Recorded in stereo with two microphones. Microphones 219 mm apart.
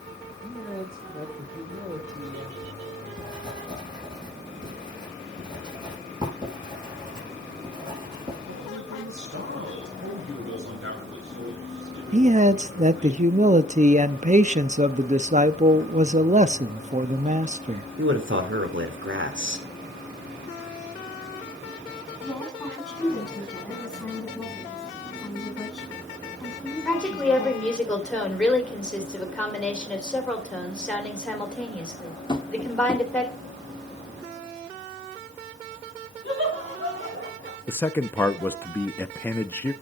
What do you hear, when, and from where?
0.4 s a man speaking: 5° left (ahead or behind), 1.7 m; by 2.5 s 35° right (ahead or behind), 2.5 m
2.6 s writing: 20° right (ahead or behind), 5.5 m
8.5 s a man speaking: 70° right (ahead or behind), 4 m
12.1 s a man speaking: 35° right (ahead or behind), 0.6 m
18.0 s a man speaking: 65° right (ahead or behind), 2 m
22.2 s a woman speaking: 5° left (ahead or behind), 6 m
26.9 s a woman speaking: 5° left (ahead or behind), 3 m
32.3 s tapping: 20° left (ahead or behind), 1.6 m
36.2 s laughter: 65° right (ahead or behind), 6 m
37.7 s a man speaking: 10° left (ahead or behind), 0.5 m